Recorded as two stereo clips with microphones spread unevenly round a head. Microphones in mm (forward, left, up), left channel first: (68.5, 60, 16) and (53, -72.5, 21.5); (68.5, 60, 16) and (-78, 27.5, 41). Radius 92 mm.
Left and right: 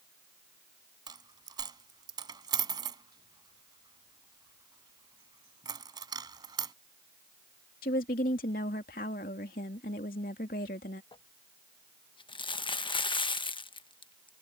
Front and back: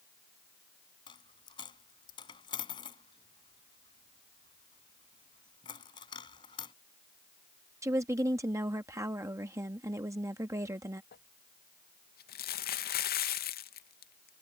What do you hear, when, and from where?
1.1 s a dropped coin: 55° right
7.8 s a woman speaking: 120° left
11.1 s crumpling: 30° left